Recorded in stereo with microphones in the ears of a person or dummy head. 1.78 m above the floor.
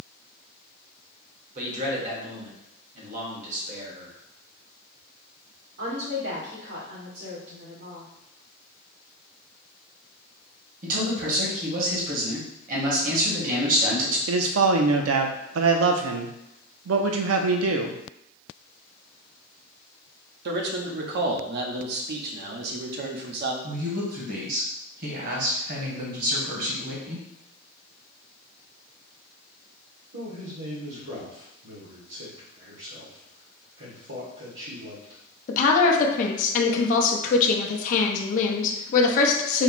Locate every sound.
1.6 s a man speaking: 40° right (ahead or behind), 1.2 m
5.8 s a woman speaking: 70° right (ahead or behind), 1.9 m
10.8 s a man speaking: 50° right (ahead or behind), 1.4 m
14.3 s a man speaking: 85° right, 0.5 m
20.4 s a man speaking: 60° right (ahead or behind), 0.8 m
23.6 s a woman speaking: 50° right (ahead or behind), 1.1 m
30.1 s a man speaking: 80° right, 2 m
35.5 s a woman speaking: 45° left (ahead or behind), 0.6 m